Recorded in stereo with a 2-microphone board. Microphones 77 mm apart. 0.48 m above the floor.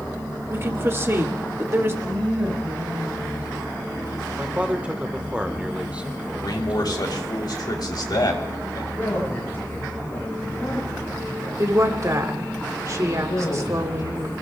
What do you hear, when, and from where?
0.5 s a woman speaking: 35° right (ahead or behind), 1.6 m
2.0 s a woman speaking: 20° right (ahead or behind), 6.5 m
4.4 s a man speaking: 15° right (ahead or behind), 1.1 m
6.4 s a man speaking: 65° left (ahead or behind), 2.5 m
9.0 s a man speaking: 30° left (ahead or behind), 8 m
11.6 s a woman speaking: 45° right (ahead or behind), 2.5 m
13.3 s a man speaking: 70° left (ahead or behind), 6 m